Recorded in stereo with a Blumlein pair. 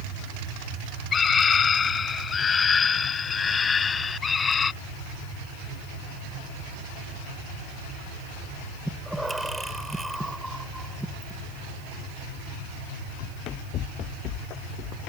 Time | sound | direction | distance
1.1 | a scream | 20° left | ?
8.8 | breathing | 5° right | ?
13.2 | running footsteps | 35° left | ?